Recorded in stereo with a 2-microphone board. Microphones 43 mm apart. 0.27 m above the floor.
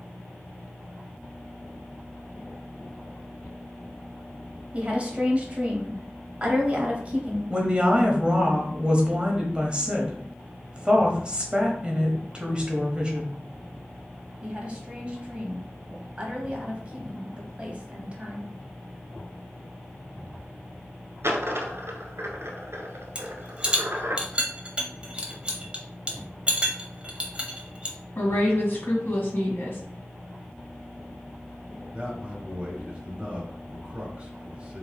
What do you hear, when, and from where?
4.7 s a woman speaking: 30° right (ahead or behind), 1.1 m
7.5 s a woman speaking: 25° right (ahead or behind), 1.0 m
14.4 s a woman speaking: 30° right (ahead or behind), 1.3 m
21.2 s a dropped coin: 75° right (ahead or behind), 1.0 m
23.1 s a rattle: 25° right (ahead or behind), 0.7 m
28.1 s a woman speaking: 55° left (ahead or behind), 1.9 m
31.9 s a man speaking: 20° right (ahead or behind), 1.2 m